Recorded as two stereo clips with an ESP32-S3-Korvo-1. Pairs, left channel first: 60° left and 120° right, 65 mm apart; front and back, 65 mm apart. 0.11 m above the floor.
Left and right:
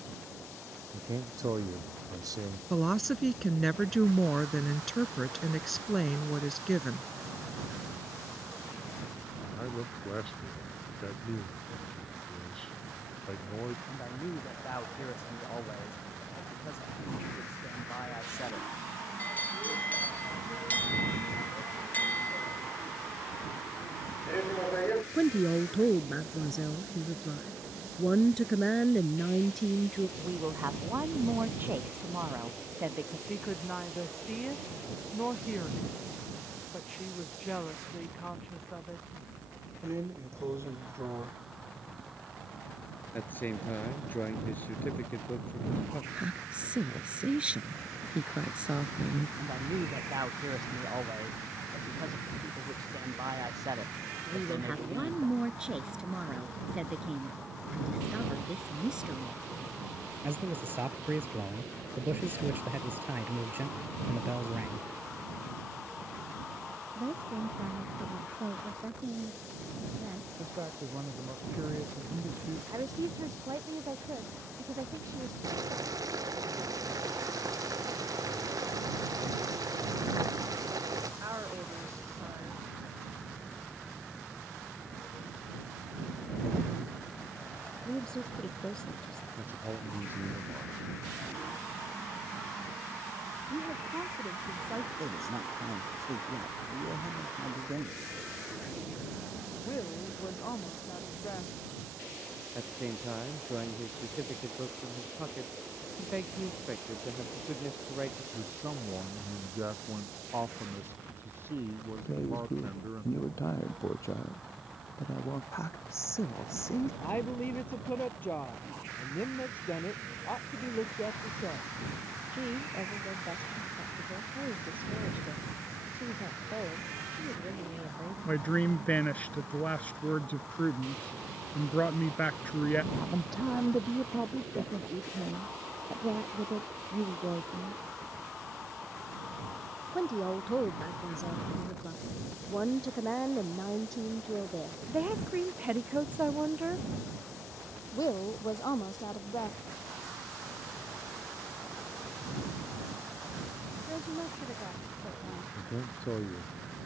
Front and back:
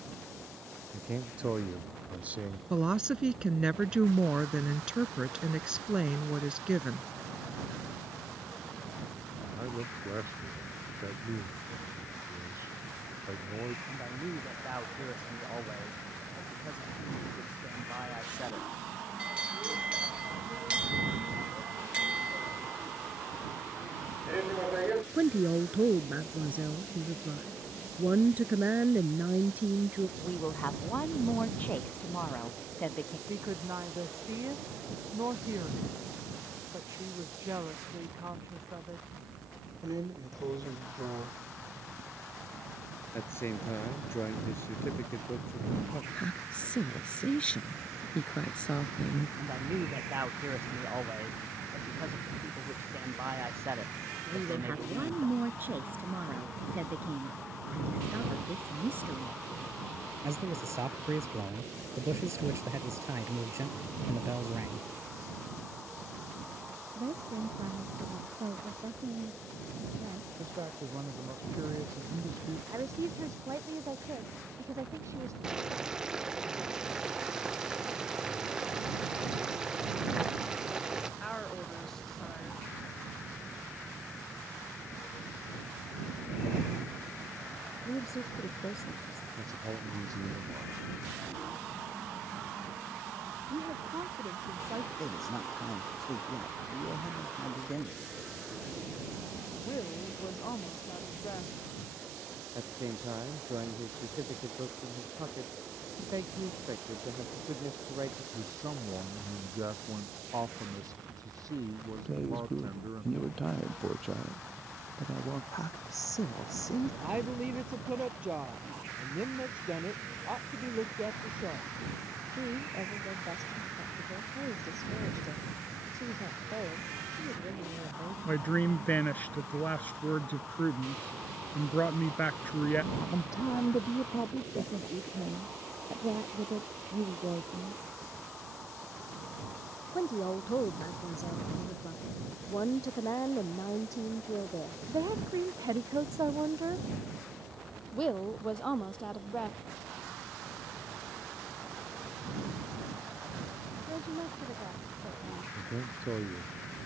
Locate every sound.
0.9 s a man speaking: 110° right; by 2.6 s 115° right
2.7 s a woman speaking: 145° left
9.4 s a man speaking: 140° left
13.9 s a man speaking: 110° left
19.2 s a bell: 110° left
25.1 s a woman speaking: 140° left
30.2 s a woman speaking: 65° right
33.3 s a woman speaking: 145° left
39.8 s a drawer: 165° right
43.1 s a man speaking: 15° left
46.1 s a woman speaking: 60° right
49.4 s a man speaking: 130° right
54.3 s a woman speaking: 170° left
60.2 s a man speaking: 170° right
67.0 s a woman speaking: straight behind
70.4 s a man speaking: 160° right
72.7 s a woman speaking: 145° right
75.4 s boiling: 100° right
81.2 s a woman speaking: 85° right
87.8 s a woman speaking: 15° right
89.4 s a man speaking: 175° right
93.5 s a woman speaking: 175° left
95.0 s a man speaking: 85° right
99.6 s a woman speaking: 20° left
102.5 s a man speaking: 160° left
108.3 s a man speaking: 170° right
112.0 s a man speaking: 90° left
115.5 s a woman speaking: 20° left
117.0 s a woman speaking: 115° left
122.3 s a woman speaking: 175° right
128.2 s a man speaking: 25° left
132.9 s a woman speaking: 30° right
134.5 s a woman speaking: 170° right
139.9 s a woman speaking: 25° right
144.9 s a woman speaking: 175° left
147.9 s a woman speaking: 75° left
153.9 s a woman speaking: 165° left
155.6 s a man speaking: 120° left